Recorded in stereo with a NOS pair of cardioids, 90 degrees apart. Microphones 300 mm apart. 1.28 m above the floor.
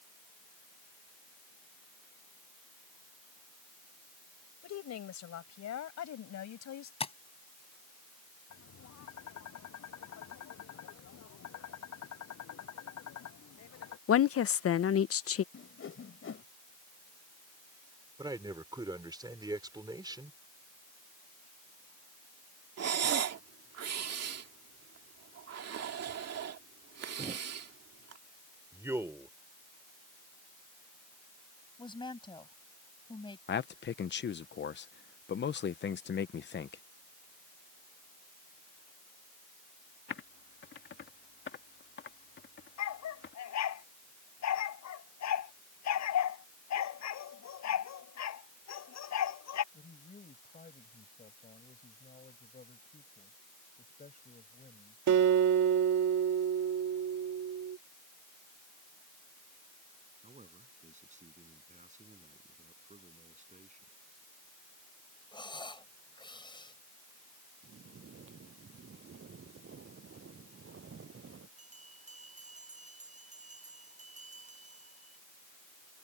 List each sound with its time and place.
4.6 s a woman speaking: 65° left; by 6.9 s 70° left
7.0 s tapping: 20° left
8.5 s tapping: 65° left
14.1 s a woman speaking: 50° left
15.5 s a whoosh: 45° left
18.2 s a man speaking: 15° right
22.8 s breathing: 55° right
27.2 s a thud: 25° right
28.7 s a man speaking: 10° right
31.8 s a woman speaking: 15° left
33.5 s a man speaking: 40° left
40.1 s typing on a keyboard: 40° left
42.8 s a dog barking: 65° left
49.7 s a man speaking: 25° left
55.1 s a guitar: 65° right
60.2 s a man speaking: 25° right
65.3 s breathing: 15° left
67.6 s snoring: 45° right
71.6 s a bell: 25° right